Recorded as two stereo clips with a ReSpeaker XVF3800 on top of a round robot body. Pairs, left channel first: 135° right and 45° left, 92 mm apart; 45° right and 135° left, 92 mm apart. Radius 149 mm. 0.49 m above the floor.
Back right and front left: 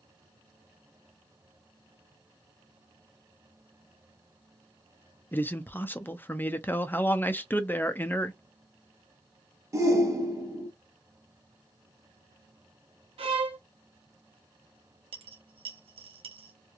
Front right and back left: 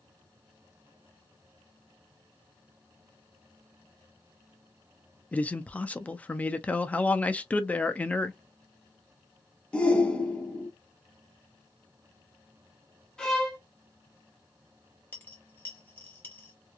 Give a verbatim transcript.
It is impossible for me to tell how long I stood there inert.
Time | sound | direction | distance
5.3 | a man speaking | 100° right | 0.7 m
9.7 | a shout | 25° left | 1.1 m
13.2 | a violin | 40° left | 0.9 m
15.1 | a dropped coin | 30° left | 0.9 m